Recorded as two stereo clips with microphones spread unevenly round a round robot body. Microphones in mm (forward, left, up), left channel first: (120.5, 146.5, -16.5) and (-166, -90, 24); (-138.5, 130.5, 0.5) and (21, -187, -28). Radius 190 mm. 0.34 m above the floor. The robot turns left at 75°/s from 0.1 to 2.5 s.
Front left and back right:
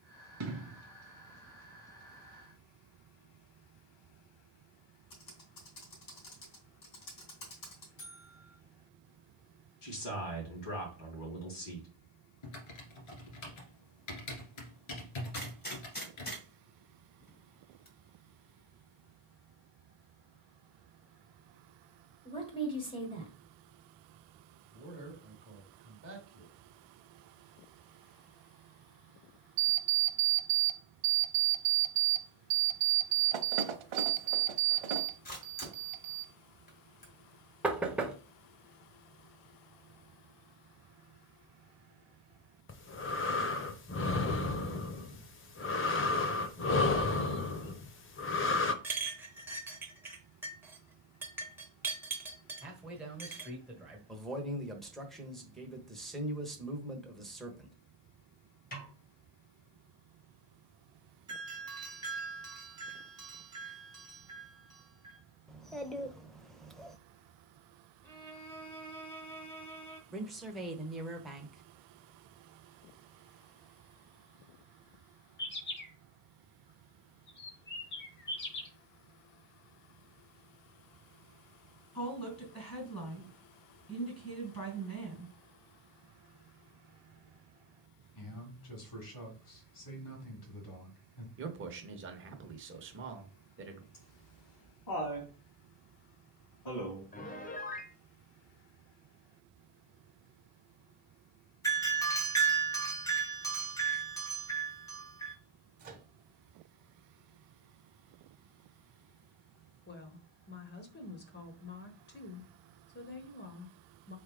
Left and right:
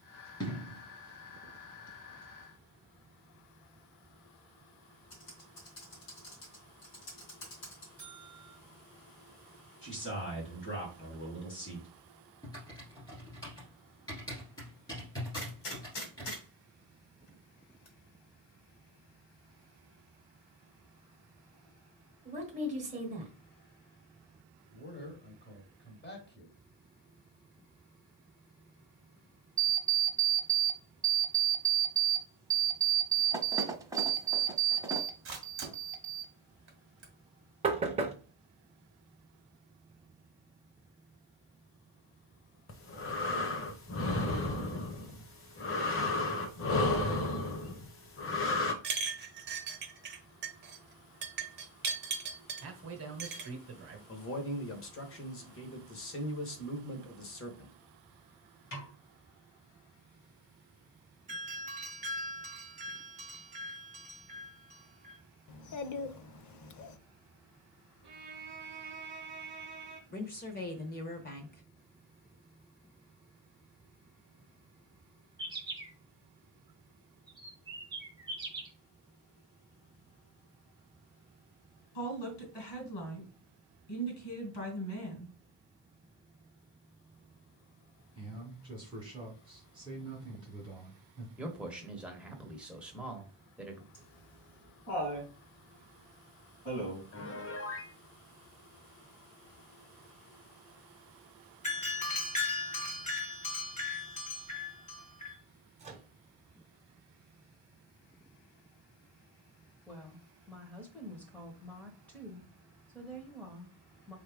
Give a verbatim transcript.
She sighed and dropped onto a little seat. What made you say that? Order, Uncle, come back here. Down the street, the driver, avoiding the obstructions, gated the sinuous movement of the serpent. Aduh. Rinch surveyed the nearer bank. Paul looked at the headline, indicated by the man. Yeah, just for shucks. Say nothing to the dog. Your portion is unhappily so small that it... Hi. Hello. Well, my husband was called Mark, too. So there you are, Mark.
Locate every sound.
0.4 s an explosion: 160° right, 1.7 m; by 0.8 s 165° left, 1.7 m
5.1 s typing on a keyboard: 65° left, 3 m
8.0 s a buzzer: 20° left, 2.5 m
9.8 s a man speaking: 55° left, 2.5 m
12.4 s typing on a keyboard: 35° left, 1.9 m
15.3 s a gunshot: 100° left, 2.5 m
22.2 s a woman speaking: 15° right, 1.4 m
24.7 s a man speaking: 170° left, 1.7 m
29.6 s an alarm clock: 145° right, 0.8 m
35.2 s a camera shutter: 15° right, 1.8 m
37.6 s knocking: 40° right, 0.6 m
42.7 s breathing: 70° left, 0.6 m
48.8 s a clink: 50° right, 0.7 m
52.6 s a man speaking: 45° right, 1.3 m
54.1 s a man speaking: 115° left, 1.0 m
58.7 s a snare drum: 90° left, 1.7 m
61.3 s a doorbell: 60° right, 1.3 m
65.5 s a child speaking: 120° left, 0.5 m
68.0 s a violin: 35° right, 0.9 m
70.1 s a woman speaking: 110° left, 0.8 m
75.4 s a bird: 5° left, 1.0 m
82.0 s a woman speaking: 110° left, 3 m
88.2 s a man speaking: 10° left, 1.8 m
91.4 s a man speaking: 135° right, 0.9 m
93.9 s laughter: 60° left, 2.5 m
97.1 s a piano: 80° left, 0.5 m
101.6 s a doorbell: 75° left, 1.3 m
105.8 s a microwave: 90° right, 1.0 m
109.9 s a woman speaking: 25° left, 0.9 m